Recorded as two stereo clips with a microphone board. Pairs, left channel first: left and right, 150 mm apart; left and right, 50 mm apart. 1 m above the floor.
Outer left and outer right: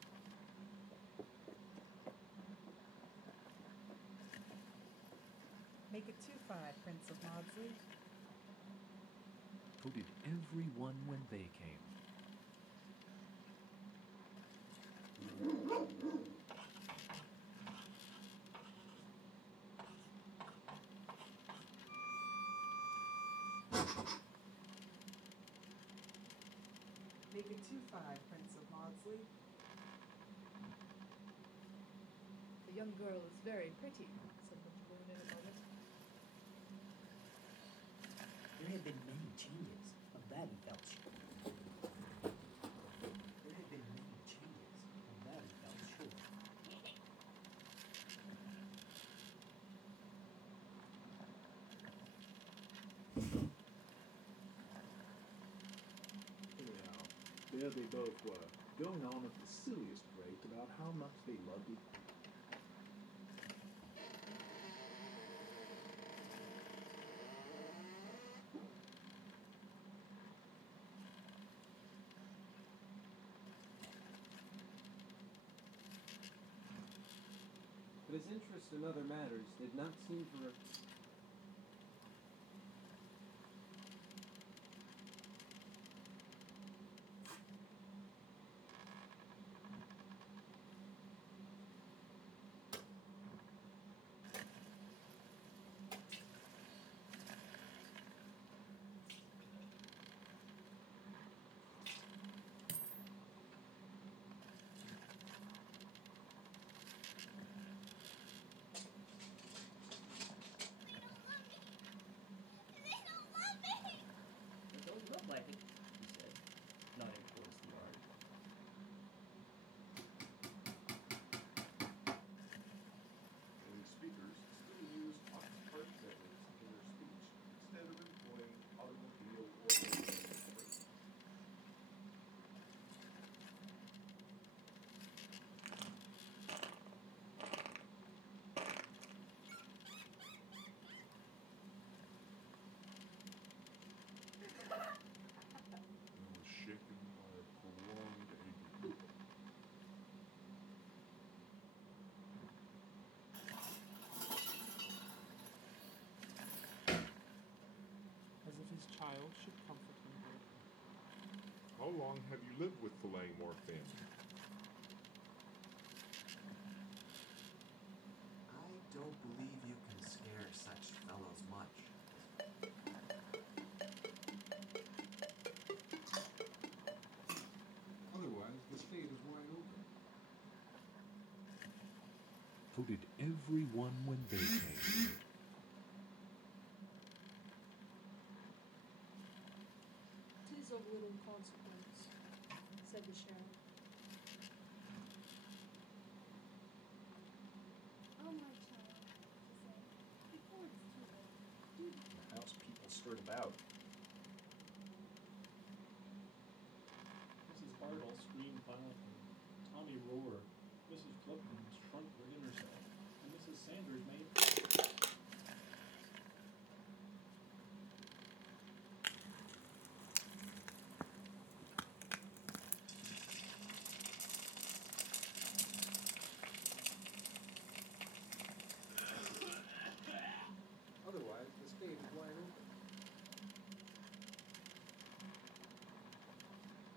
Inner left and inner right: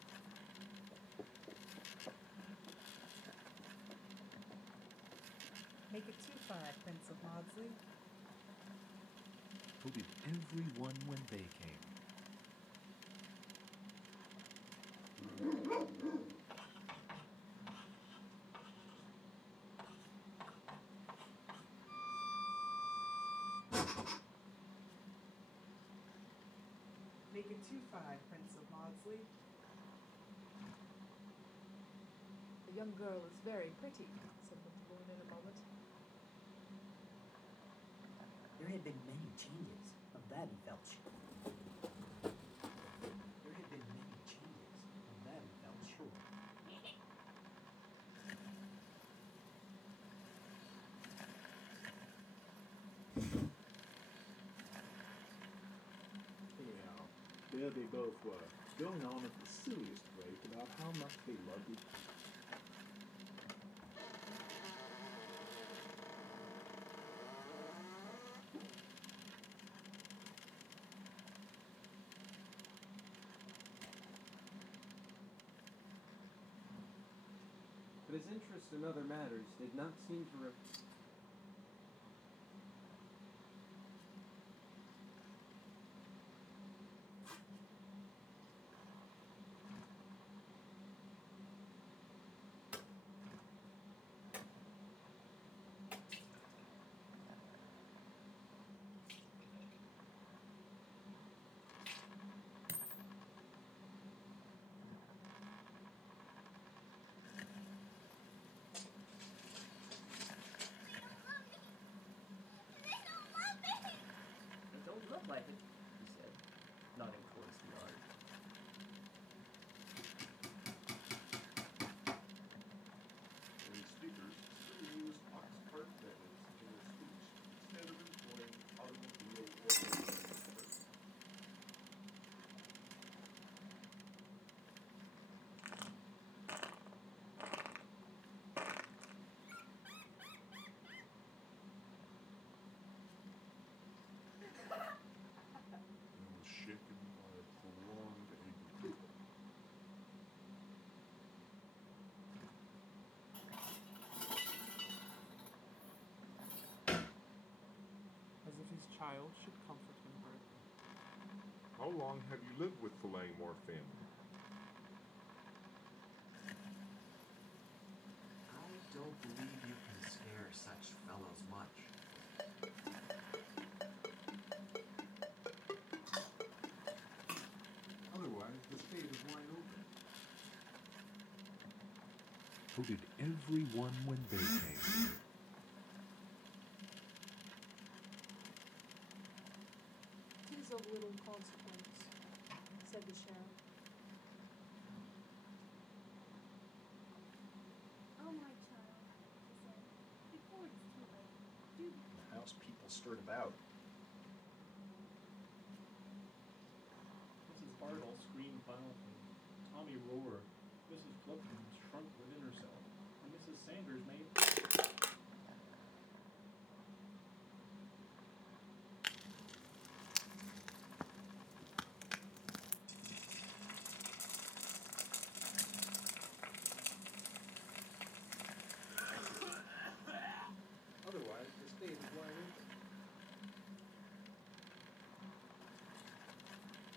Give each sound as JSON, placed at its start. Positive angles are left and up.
{"t": 0.9, "sound": "footsteps", "side_deg": -20, "distance_m": 1.0}
{"t": 5.9, "sound": "a woman speaking", "side_deg": 5, "distance_m": 0.8}
{"t": 9.8, "sound": "a man speaking", "side_deg": 5, "distance_m": 0.6}
{"t": 15.2, "sound": "a dog barking", "side_deg": 25, "distance_m": 4.5}
{"t": 16.5, "sound": "writing", "side_deg": -5, "distance_m": 5.0}
{"t": 21.9, "sound": "a violin", "side_deg": 15, "distance_m": 1.8}
{"t": 23.7, "sound": "breathing", "side_deg": 5, "distance_m": 5.0}
{"t": 27.3, "sound": "a woman speaking", "side_deg": -5, "distance_m": 5.0}
{"t": 32.7, "sound": "a woman speaking", "side_deg": 80, "distance_m": 1.2}
{"t": 38.6, "sound": "a man speaking", "side_deg": 60, "distance_m": 2.0}
{"t": 41.1, "sound": "running footsteps", "side_deg": 45, "distance_m": 2.0}
{"t": 43.4, "sound": "a man speaking", "side_deg": -15, "distance_m": 6.0}
{"t": 46.7, "sound": "laughter", "side_deg": -20, "distance_m": 2.5}
{"t": 53.1, "sound": "a thud", "side_deg": 15, "distance_m": 4.0}
{"t": 56.6, "sound": "a man speaking", "side_deg": 40, "distance_m": 1.9}
{"t": 61.9, "sound": "a squeak", "side_deg": 60, "distance_m": 0.7}
{"t": 68.5, "sound": "a whoosh", "side_deg": -25, "distance_m": 0.8}
{"t": 73.8, "sound": "a clap", "side_deg": 25, "distance_m": 5.5}
{"t": 78.1, "sound": "a man speaking", "side_deg": -35, "distance_m": 1.6}
{"t": 80.6, "sound": "scissors", "side_deg": 25, "distance_m": 5.0}
{"t": 87.2, "sound": "tape being pulled", "side_deg": 15, "distance_m": 5.0}
{"t": 92.7, "sound": "hammering", "side_deg": -25, "distance_m": 3.0}
{"t": 96.1, "sound": "a splash", "side_deg": 15, "distance_m": 4.0}
{"t": 102.7, "sound": "a dropped coin", "side_deg": -55, "distance_m": 1.2}
{"t": 108.7, "sound": "running footsteps", "side_deg": -5, "distance_m": 5.0}
{"t": 110.9, "sound": "crying", "side_deg": 40, "distance_m": 0.9}
{"t": 114.7, "sound": "a man speaking", "side_deg": -75, "distance_m": 2.0}
{"t": 120.0, "sound": "hammering", "side_deg": -10, "distance_m": 3.0}
{"t": 123.6, "sound": "a man speaking", "side_deg": -10, "distance_m": 4.5}
{"t": 129.7, "sound": "breaking glass", "side_deg": -60, "distance_m": 0.7}
{"t": 135.6, "sound": "a crack", "side_deg": -45, "distance_m": 0.9}
{"t": 139.4, "sound": "a squeak", "side_deg": -35, "distance_m": 1.1}
{"t": 144.4, "sound": "laughter", "side_deg": 0, "distance_m": 2.5}
{"t": 146.2, "sound": "a man speaking", "side_deg": -10, "distance_m": 2.0}
{"t": 148.8, "sound": "a giggle", "side_deg": 5, "distance_m": 4.5}
{"t": 153.3, "sound": "dishes clattering", "side_deg": 25, "distance_m": 5.0}
{"t": 156.9, "sound": "a thud", "side_deg": 25, "distance_m": 2.5}
{"t": 158.4, "sound": "a woman speaking", "side_deg": -45, "distance_m": 0.8}
{"t": 161.8, "sound": "a man speaking", "side_deg": 65, "distance_m": 1.0}
{"t": 168.5, "sound": "a man speaking", "side_deg": 20, "distance_m": 6.0}
{"t": 172.4, "sound": "a ringtone", "side_deg": 90, "distance_m": 1.0}
{"t": 176.1, "sound": "chewing", "side_deg": -25, "distance_m": 2.5}
{"t": 178.1, "sound": "a man speaking", "side_deg": 60, "distance_m": 1.9}
{"t": 182.7, "sound": "a man speaking", "side_deg": 40, "distance_m": 0.7}
{"t": 184.2, "sound": "a phone buzzing", "side_deg": 70, "distance_m": 1.6}
{"t": 190.5, "sound": "a woman speaking", "side_deg": 85, "distance_m": 1.6}
{"t": 192.5, "sound": "a snare drum", "side_deg": 5, "distance_m": 4.5}
{"t": 198.2, "sound": "a woman speaking", "side_deg": -35, "distance_m": 2.0}
{"t": 202.1, "sound": "a man speaking", "side_deg": 15, "distance_m": 3.0}
{"t": 207.5, "sound": "a man speaking", "side_deg": -35, "distance_m": 3.0}
{"t": 214.3, "sound": "crushing", "side_deg": -40, "distance_m": 0.6}
{"t": 219.0, "sound": "tearing paper", "side_deg": 15, "distance_m": 0.5}
{"t": 222.9, "sound": "frying", "side_deg": 55, "distance_m": 1.2}
{"t": 228.9, "sound": "a cough", "side_deg": -60, "distance_m": 2.0}
{"t": 231.0, "sound": "a man speaking", "side_deg": 20, "distance_m": 3.5}